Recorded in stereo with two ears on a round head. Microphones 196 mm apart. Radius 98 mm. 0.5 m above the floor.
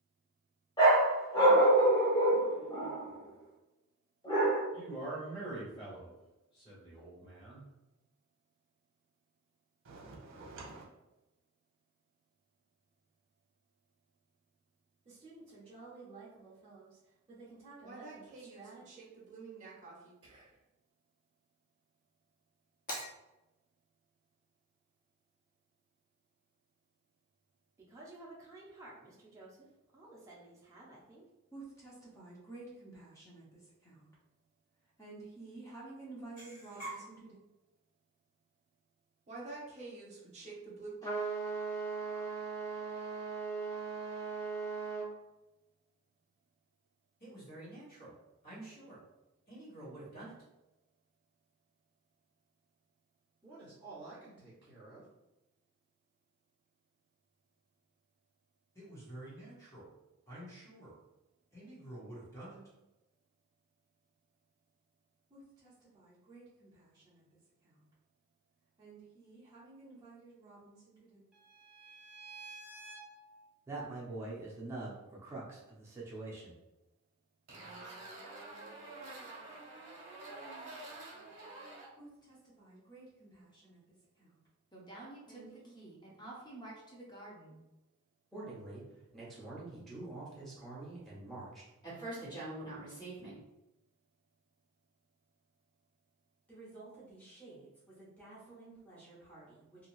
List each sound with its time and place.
0.8 s a dog barking: 20° left (ahead or behind), 0.8 m
4.7 s a man speaking: 15° left (ahead or behind), 1.5 m
9.8 s a bell: 65° right (ahead or behind), 0.9 m
15.1 s a woman speaking: 30° right (ahead or behind), 1.0 m
17.8 s a woman speaking: 35° right (ahead or behind), 1.1 m
20.2 s whispering: 25° right (ahead or behind), 1.4 m
22.9 s breaking glass: 40° left (ahead or behind), 1.0 m
27.8 s a woman speaking: 15° right (ahead or behind), 0.6 m
31.5 s a woman speaking: 15° left (ahead or behind), 0.7 m
36.4 s breathing: 40° left (ahead or behind), 1.8 m
39.3 s a woman speaking: 35° right (ahead or behind), 0.9 m
41.0 s a trumpet: 15° left (ahead or behind), 0.9 m
47.2 s a man speaking: 45° left (ahead or behind), 1.5 m
53.4 s a man speaking: 10° right (ahead or behind), 1.5 m
58.8 s a man speaking: 15° left (ahead or behind), 1.2 m
65.3 s a woman speaking: 20° right (ahead or behind), 0.9 m
71.3 s a violin: 5° right (ahead or behind), 0.5 m
73.7 s a man speaking: 15° right (ahead or behind), 0.7 m
77.5 s a zipper: 35° right (ahead or behind), 1.5 m
82.0 s a woman speaking: 20° left (ahead or behind), 1.2 m
84.7 s a woman speaking: 20° left (ahead or behind), 0.7 m
88.3 s a man speaking: centre (ahead or behind), 1.0 m
91.8 s a woman speaking: 20° left (ahead or behind), 1.5 m
96.5 s a woman speaking: 5° left (ahead or behind), 1.1 m